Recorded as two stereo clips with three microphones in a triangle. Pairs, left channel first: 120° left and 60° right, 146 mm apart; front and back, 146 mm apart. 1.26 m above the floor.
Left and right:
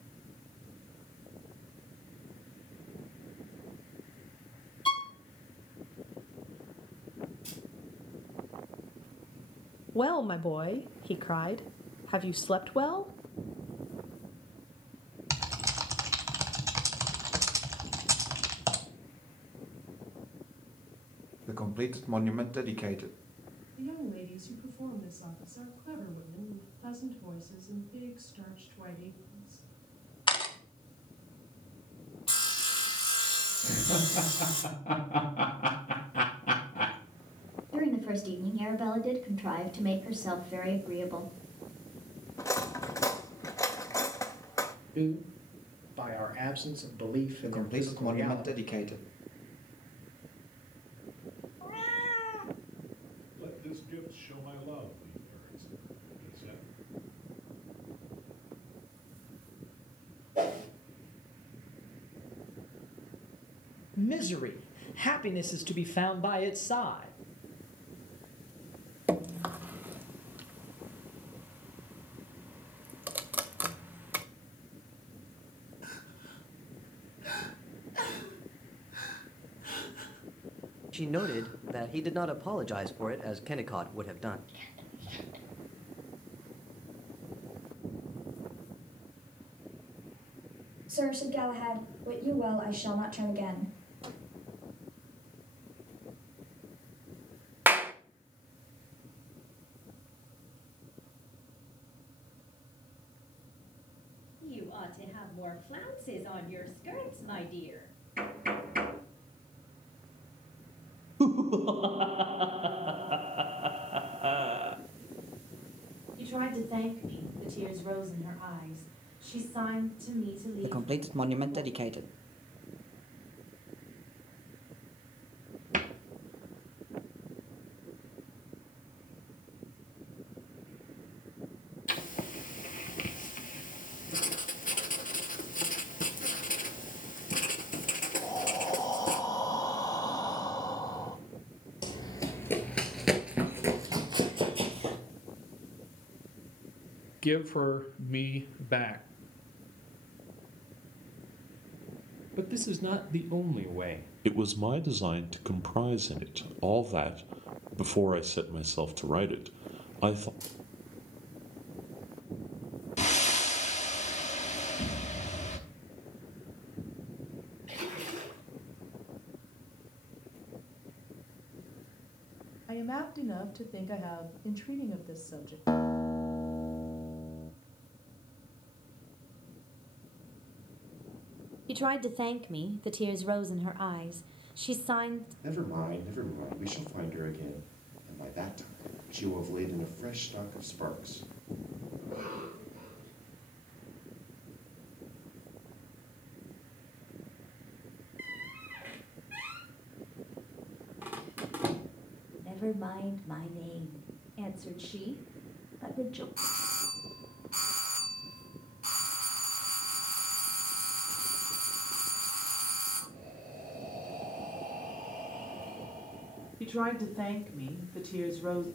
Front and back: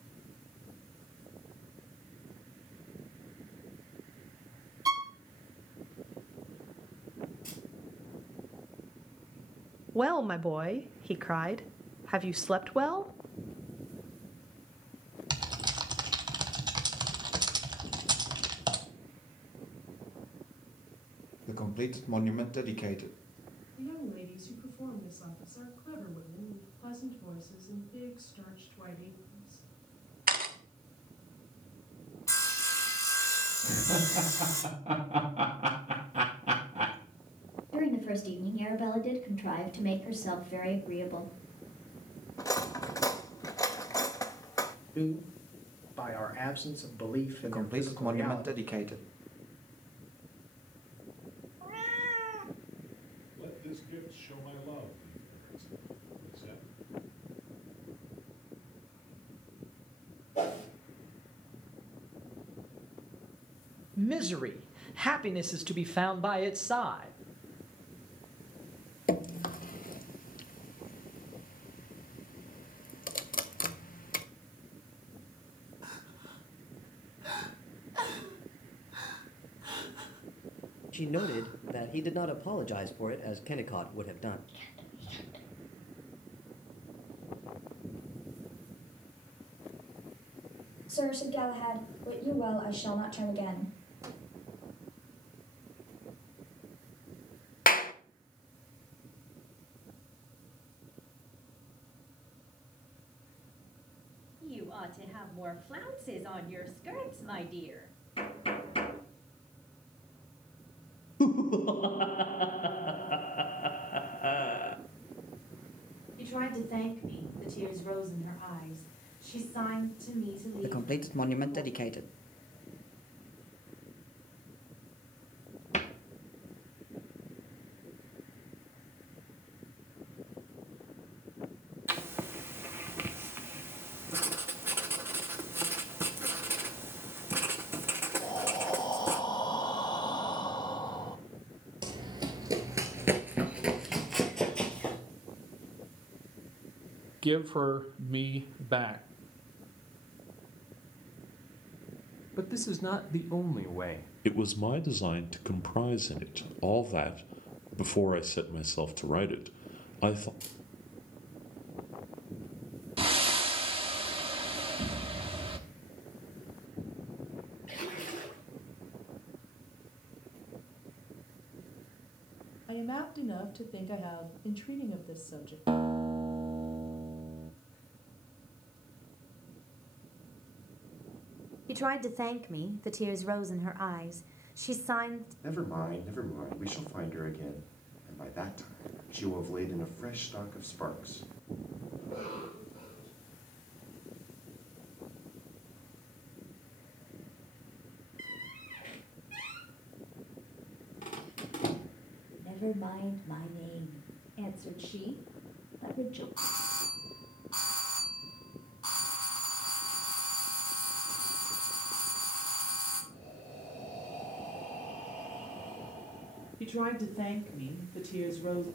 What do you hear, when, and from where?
4.8 s a violin: 135° left, 0.9 m
7.4 s a camera shutter: 15° right, 7 m
9.9 s a woman speaking: 100° left, 0.5 m
15.3 s typing on a keyboard: 125° right, 1.0 m
21.5 s a man speaking: 15° left, 1.4 m
23.8 s a woman speaking: 55° right, 6 m
30.3 s a camera shutter: 175° left, 1.6 m
32.3 s sawing: 70° left, 2 m
33.6 s laughter: 140° left, 2.5 m
37.7 s a woman speaking: straight ahead, 3 m
42.4 s cutlery clinking: 60° left, 0.7 m
45.0 s a man speaking: 75° right, 2.5 m
47.4 s a man speaking: 105° left, 1.6 m
51.6 s a cat meowing: 155° left, 0.7 m
53.4 s a man speaking: 45° right, 7 m
60.4 s a whoosh: 35° right, 5 m
64.0 s a man speaking: 95° left, 1.2 m
69.1 s dripping: 15° left, 0.6 m
75.8 s crying: 120° left, 3.5 m
80.9 s a man speaking: 25° left, 0.9 m
84.5 s whispering: 40° right, 5.5 m
90.9 s a woman speaking: 50° right, 6 m
94.0 s a microwave: 110° right, 2 m
97.7 s a clap: 15° left, 0.8 m
104.4 s a woman speaking: 100° left, 2.5 m
108.2 s knocking: 50° right, 7 m
111.2 s laughter: 20° right, 1.0 m
116.2 s a woman speaking: 10° right, 4.5 m
120.6 s a man speaking: 15° right, 0.8 m
125.7 s a cupboard door: 35° right, 1.2 m
131.9 s writing: 105° left, 1.0 m
138.2 s breathing: 60° left, 0.9 m
141.8 s running footsteps: 150° left, 1.5 m; by 145.0 s 75° right, 1.8 m
147.2 s a man speaking: 125° left, 0.8 m
152.4 s a man speaking: 70° right, 1.0 m
154.2 s a man speaking: 20° right, 0.7 m
160.4 s a camera shutter: 5° left, 1.9 m
163.0 s breathing: 135° left, 1.1 m
167.7 s a splash: 25° right, 4.5 m
172.7 s a woman speaking: 55° left, 1.6 m
175.7 s a guitar: 170° left, 0.6 m
181.7 s a woman speaking: 110° right, 0.8 m
185.4 s a man speaking: 75° right, 2.5 m
192.0 s a cough: 40° right, 6.5 m
198.2 s a squeak: 15° left, 1.5 m
202.4 s a woman speaking: 35° left, 1.3 m
206.4 s a doorbell: 55° right, 5.5 m
213.1 s breathing: 45° right, 5.5 m
216.6 s a woman speaking: 25° left, 2 m